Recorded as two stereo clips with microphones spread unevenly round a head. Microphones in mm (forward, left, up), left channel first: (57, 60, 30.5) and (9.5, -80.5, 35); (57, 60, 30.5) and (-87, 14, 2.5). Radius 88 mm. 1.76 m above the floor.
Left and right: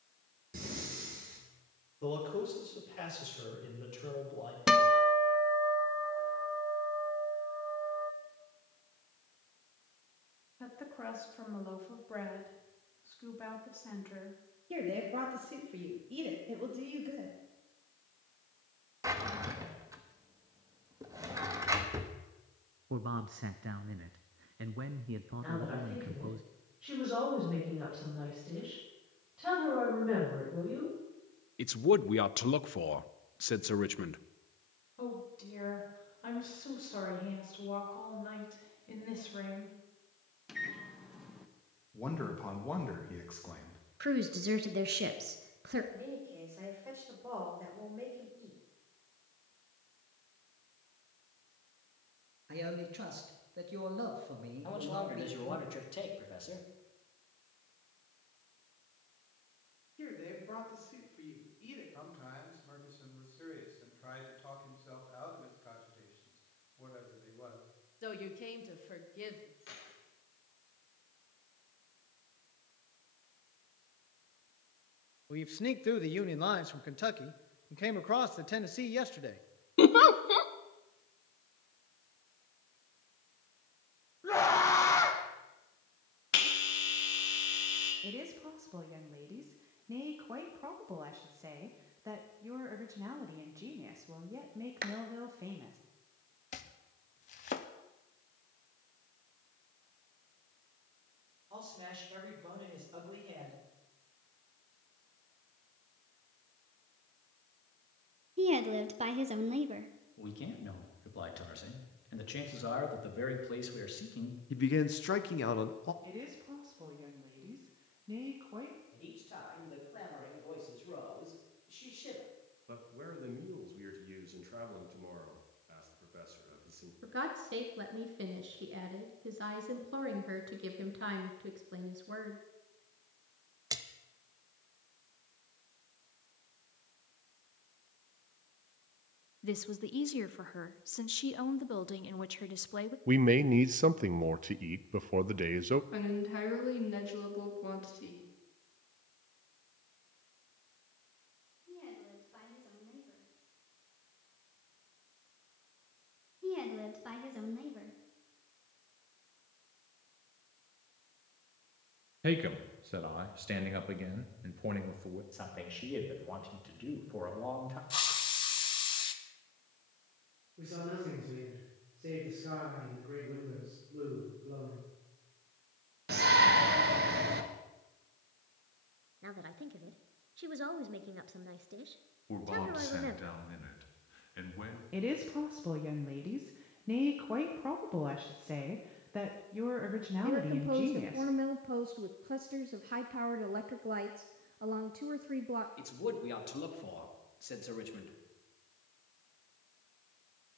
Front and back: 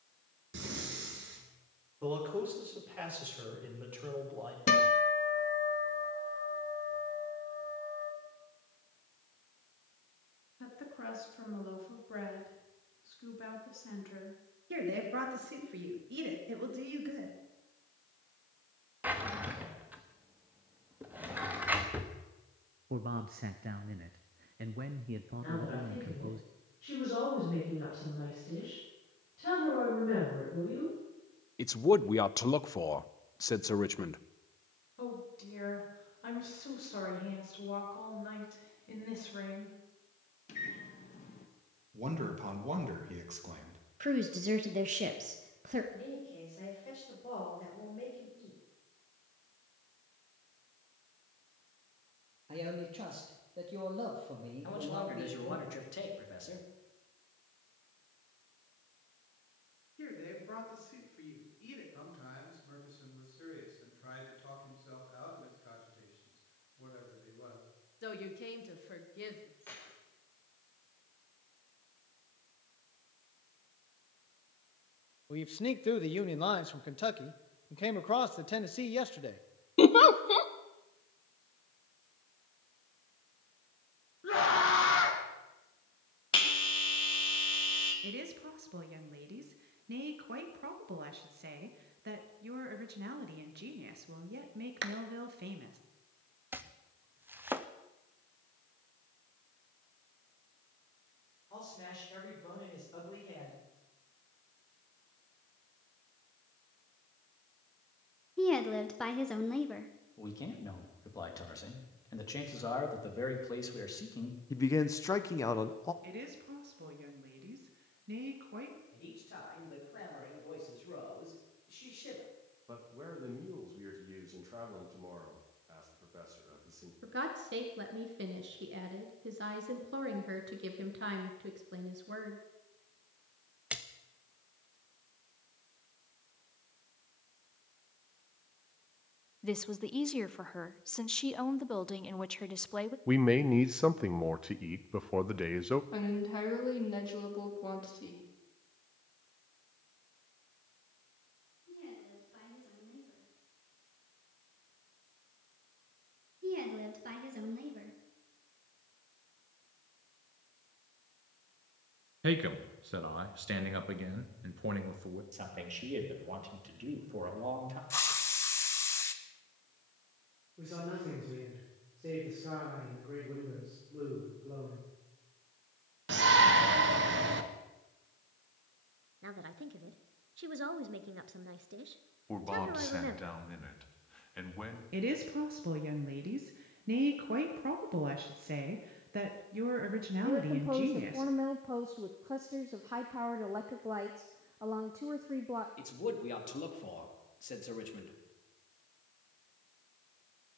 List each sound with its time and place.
0.5 s breathing: 155° right, 3 m
2.0 s a man speaking: 120° left, 6 m
4.7 s a guitar: 25° right, 1.8 m
10.6 s a woman speaking: 5° right, 4.5 m
14.7 s a woman speaking: 170° right, 3.5 m
19.0 s a drawer: 70° right, 1.2 m
22.9 s a man speaking: 120° right, 0.5 m
25.4 s a woman speaking: 25° right, 9.5 m
31.6 s a man speaking: 80° left, 0.6 m
35.0 s a woman speaking: 35° left, 6.5 m
40.5 s a microwave: 25° right, 1.4 m
41.9 s a man speaking: 150° left, 2.5 m
44.0 s a woman speaking: 110° right, 1.4 m
45.9 s a woman speaking: 35° right, 6.5 m
52.5 s a man speaking: 100° right, 3 m
54.6 s a man speaking: 15° left, 3.5 m
60.0 s a woman speaking: 20° left, 5.5 m
61.9 s a man speaking: 5° right, 8.5 m
68.0 s a woman speaking: 35° left, 1.7 m
69.6 s keys jangling: 95° left, 4.5 m
75.3 s a man speaking: 60° left, 0.8 m
79.8 s a giggle: 70° left, 0.6 m
84.2 s a scream: straight ahead, 2.5 m
86.3 s a bell: 75° left, 3.5 m
88.0 s a woman speaking: 175° left, 1.9 m
94.8 s a clap: 140° right, 1.1 m
96.5 s chopping: 115° left, 0.8 m
101.5 s a man speaking: 50° right, 7.5 m
108.4 s a woman speaking: 65° right, 1.1 m
110.2 s a man speaking: 85° left, 3 m
114.5 s a man speaking: 80° left, 1.0 m
116.0 s a woman speaking: straight behind, 3 m
118.9 s a man speaking: 30° left, 8 m
122.7 s a man speaking: 90° right, 3 m
127.0 s a woman speaking: 130° right, 1.8 m
133.7 s a splash: 70° right, 0.6 m
139.4 s a woman speaking: 100° left, 0.7 m
143.1 s a man speaking: 75° right, 0.5 m
145.9 s a woman speaking: 80° left, 3.5 m
151.7 s a woman speaking: 15° right, 9 m
156.4 s a woman speaking: 165° left, 3 m
162.2 s a man speaking: 140° right, 1.2 m
165.3 s a man speaking: 155° left, 3.5 m
167.9 s a hiss: 45° left, 0.9 m
170.6 s a man speaking: 85° right, 6 m
176.1 s a shout: 145° right, 1.6 m
179.2 s a woman speaking: 135° right, 0.9 m
182.3 s a man speaking: 100° left, 2.5 m
184.9 s a woman speaking: 170° left, 1.3 m
190.2 s a woman speaking: 85° right, 0.8 m
195.8 s a man speaking: 55° left, 3 m